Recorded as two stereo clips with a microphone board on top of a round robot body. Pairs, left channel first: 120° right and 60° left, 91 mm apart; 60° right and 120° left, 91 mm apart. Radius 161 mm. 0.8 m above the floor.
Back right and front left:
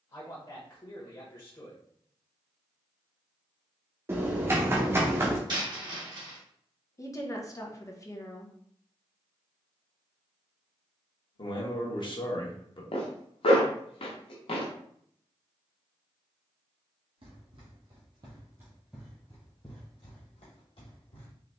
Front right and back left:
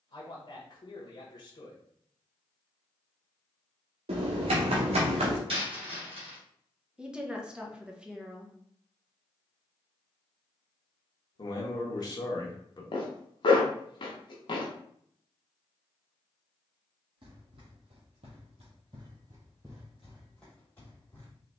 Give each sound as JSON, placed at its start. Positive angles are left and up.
{"t": 0.1, "sound": "a man speaking", "azimuth_deg": -80, "distance_m": 1.2}
{"t": 4.1, "sound": "typing on a keyboard", "azimuth_deg": 125, "distance_m": 0.5}
{"t": 5.5, "sound": "a dropped coin", "azimuth_deg": 100, "distance_m": 2.0}
{"t": 7.0, "sound": "a woman speaking", "azimuth_deg": -160, "distance_m": 1.2}
{"t": 11.4, "sound": "a man speaking", "azimuth_deg": -100, "distance_m": 1.2}
{"t": 12.9, "sound": "a zipper", "azimuth_deg": -95, "distance_m": 0.5}
{"t": 17.2, "sound": "running footsteps", "azimuth_deg": 85, "distance_m": 1.4}